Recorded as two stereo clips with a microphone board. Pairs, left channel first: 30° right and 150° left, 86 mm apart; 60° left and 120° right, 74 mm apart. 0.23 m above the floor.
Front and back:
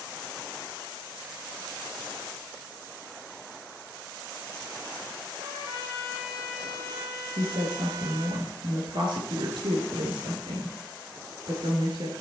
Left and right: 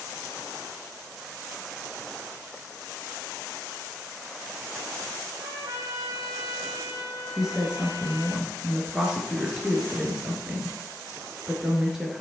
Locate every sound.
5.3 s a trumpet: 165° right, 2.5 m
7.4 s a woman speaking: 160° left, 3 m